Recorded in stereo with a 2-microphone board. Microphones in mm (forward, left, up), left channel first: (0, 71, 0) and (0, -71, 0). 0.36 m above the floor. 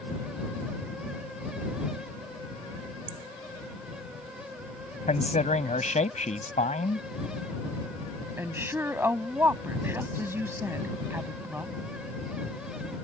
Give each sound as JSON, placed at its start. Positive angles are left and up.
{"t": 5.1, "sound": "a man speaking", "side_deg": 65}
{"t": 8.4, "sound": "a woman speaking", "side_deg": -15}